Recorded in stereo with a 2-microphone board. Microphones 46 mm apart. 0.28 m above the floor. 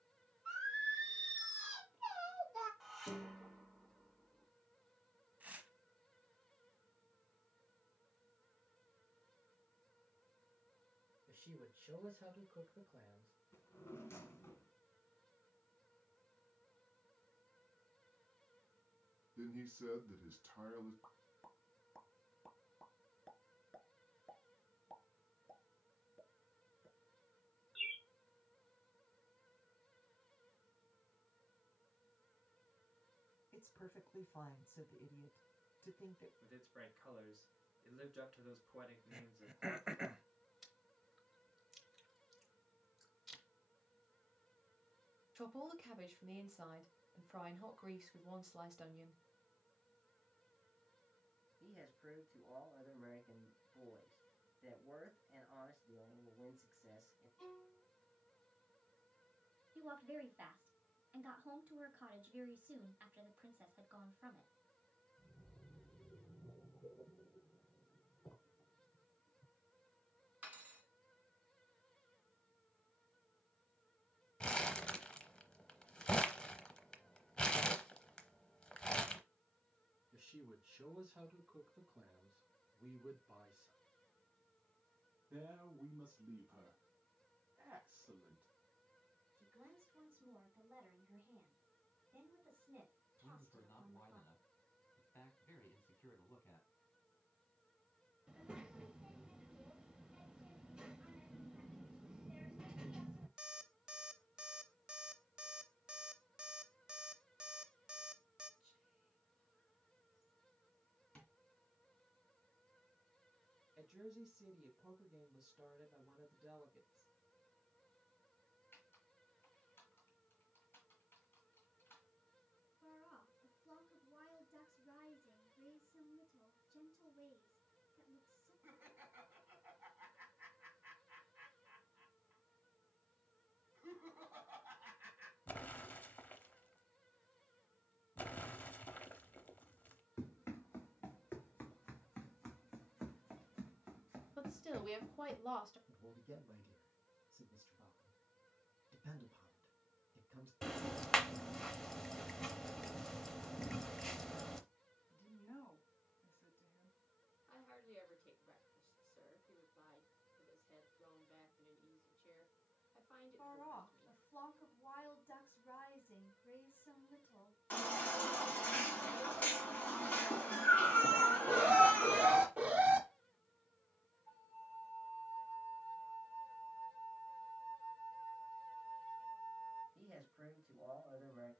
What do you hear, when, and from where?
0.5 s singing: 5° right (ahead or behind), 3.5 m
2.8 s dishes clattering: centre (ahead or behind), 0.9 m
5.4 s tearing paper: 35° right (ahead or behind), 0.8 m
11.3 s a man speaking: 45° right (ahead or behind), 3.5 m
13.5 s a drawer: 65° left (ahead or behind), 1.5 m
19.4 s a man speaking: 45° right (ahead or behind), 2.5 m
21.0 s a pop: 15° left (ahead or behind), 0.6 m
27.8 s a bird: 5° left (ahead or behind), 0.7 m
33.5 s a woman speaking: 50° left (ahead or behind), 1.3 m
36.4 s a man speaking: centre (ahead or behind), 3 m
39.1 s throat clearing: 15° right (ahead or behind), 0.5 m
40.6 s chewing: 5° right (ahead or behind), 0.9 m
45.4 s a woman speaking: 10° right (ahead or behind), 1.0 m
51.6 s a man speaking: centre (ahead or behind), 4 m
57.4 s a violin: 15° left (ahead or behind), 3 m
59.8 s a woman speaking: 35° right (ahead or behind), 1.9 m
65.2 s a splash: 60° left (ahead or behind), 2 m
70.4 s cutlery clinking: 35° right (ahead or behind), 1.5 m
74.4 s crumpling: 20° left (ahead or behind), 0.7 m
80.1 s a man speaking: 15° right (ahead or behind), 2 m
85.3 s a man speaking: 35° right (ahead or behind), 1.5 m
89.4 s a woman speaking: 40° right (ahead or behind), 2.5 m
93.2 s a man speaking: 50° left (ahead or behind), 2 m
98.3 s a child speaking: 20° right (ahead or behind), 0.6 m
103.4 s an alarm clock: 15° right (ahead or behind), 0.5 m
108.6 s whispering: 5° right (ahead or behind), 4 m
111.2 s tapping: 25° left (ahead or behind), 3 m
113.8 s a woman speaking: 5° right (ahead or behind), 1.6 m
118.7 s typing on a keyboard: 50° left (ahead or behind), 2.5 m
122.8 s a woman speaking: 5° left (ahead or behind), 4 m
128.6 s laughter: 45° right (ahead or behind), 2.5 m
135.5 s an explosion: 40° left (ahead or behind), 0.6 m
140.2 s running footsteps: 55° left (ahead or behind), 1.8 m; by 145.4 s 35° right (ahead or behind), 2.5 m
144.4 s a woman speaking: 10° right (ahead or behind), 1.0 m
145.9 s a man speaking: 50° right (ahead or behind), 2.5 m
150.6 s ticking: 10° left (ahead or behind), 0.7 m
155.1 s a woman speaking: 45° left (ahead or behind), 2 m
157.5 s a woman speaking: 15° left (ahead or behind), 2.5 m
163.4 s a woman speaking: 45° left (ahead or behind), 1.8 m
167.7 s a baby crying: 30° left (ahead or behind), 2.0 m
171.5 s an alarm: 35° right (ahead or behind), 1.5 m
174.3 s a flute: 25° left (ahead or behind), 1.9 m
179.9 s a man speaking: 15° right (ahead or behind), 1.6 m